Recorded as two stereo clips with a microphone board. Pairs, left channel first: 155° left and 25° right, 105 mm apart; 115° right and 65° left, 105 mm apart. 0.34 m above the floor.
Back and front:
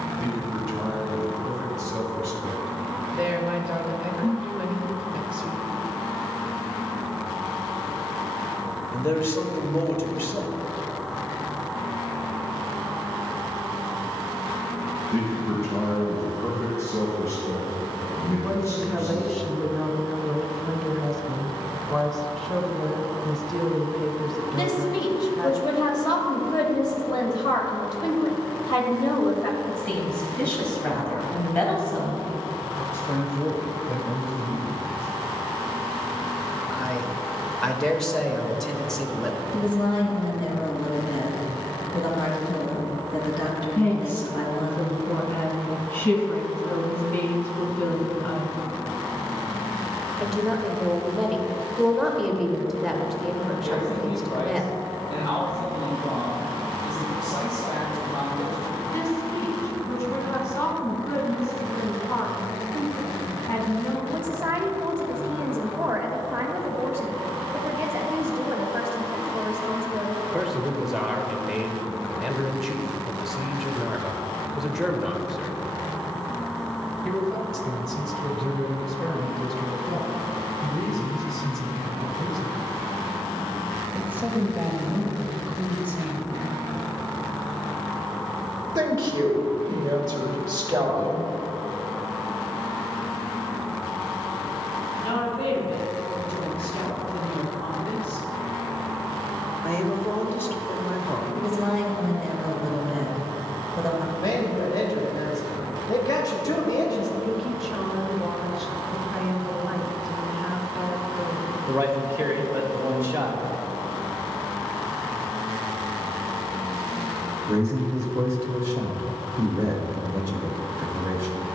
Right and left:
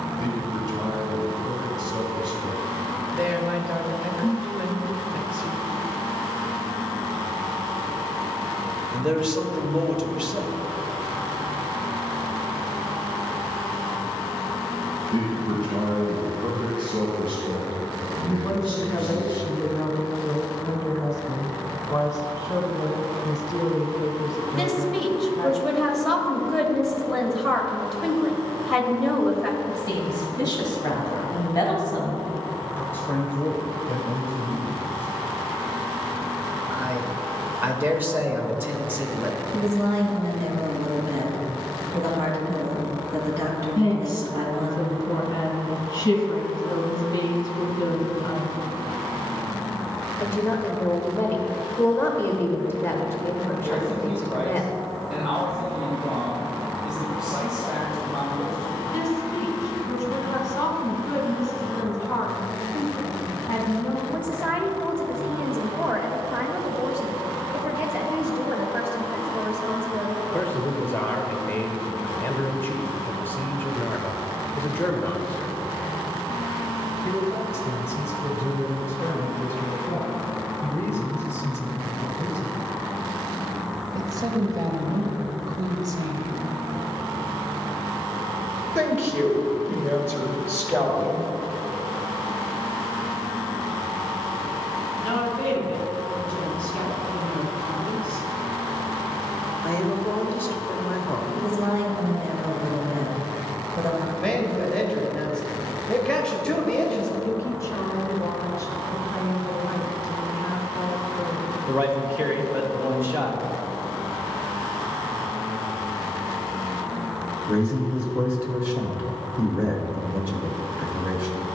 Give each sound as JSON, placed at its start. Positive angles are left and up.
{"t": 0.2, "sound": "a man speaking", "azimuth_deg": 65, "distance_m": 2.0}
{"t": 3.1, "sound": "a woman speaking", "azimuth_deg": 30, "distance_m": 0.8}
{"t": 8.9, "sound": "a man speaking", "azimuth_deg": 135, "distance_m": 1.0}
{"t": 15.1, "sound": "a man speaking", "azimuth_deg": 100, "distance_m": 2.0}
{"t": 18.4, "sound": "a woman speaking", "azimuth_deg": -120, "distance_m": 1.1}
{"t": 24.5, "sound": "a woman speaking", "azimuth_deg": 160, "distance_m": 1.4}
{"t": 29.7, "sound": "a woman speaking", "azimuth_deg": -155, "distance_m": 1.7}
{"t": 32.8, "sound": "a man speaking", "azimuth_deg": -160, "distance_m": 1.1}
{"t": 36.7, "sound": "a man speaking", "azimuth_deg": 80, "distance_m": 0.8}
{"t": 39.5, "sound": "a woman speaking", "azimuth_deg": 125, "distance_m": 2.5}
{"t": 43.8, "sound": "a woman speaking", "azimuth_deg": -155, "distance_m": 1.9}
{"t": 50.2, "sound": "a woman speaking", "azimuth_deg": -110, "distance_m": 0.8}
{"t": 53.6, "sound": "a man speaking", "azimuth_deg": 150, "distance_m": 1.5}
{"t": 58.9, "sound": "a woman speaking", "azimuth_deg": -160, "distance_m": 2.0}
{"t": 64.1, "sound": "a woman speaking", "azimuth_deg": 20, "distance_m": 1.0}
{"t": 70.2, "sound": "a man speaking", "azimuth_deg": -100, "distance_m": 0.9}
{"t": 77.0, "sound": "a man speaking", "azimuth_deg": -125, "distance_m": 1.5}
{"t": 84.0, "sound": "a woman speaking", "azimuth_deg": 40, "distance_m": 1.1}
{"t": 88.8, "sound": "a woman speaking", "azimuth_deg": 10, "distance_m": 1.5}
{"t": 95.0, "sound": "a woman speaking", "azimuth_deg": 175, "distance_m": 3.0}
{"t": 99.6, "sound": "a woman speaking", "azimuth_deg": -155, "distance_m": 1.1}
{"t": 101.3, "sound": "a woman speaking", "azimuth_deg": 65, "distance_m": 1.5}
{"t": 104.2, "sound": "a man speaking", "azimuth_deg": 170, "distance_m": 1.0}
{"t": 107.2, "sound": "a woman speaking", "azimuth_deg": -110, "distance_m": 1.1}
{"t": 111.7, "sound": "a man speaking", "azimuth_deg": 20, "distance_m": 1.1}
{"t": 117.5, "sound": "a man speaking", "azimuth_deg": 10, "distance_m": 0.9}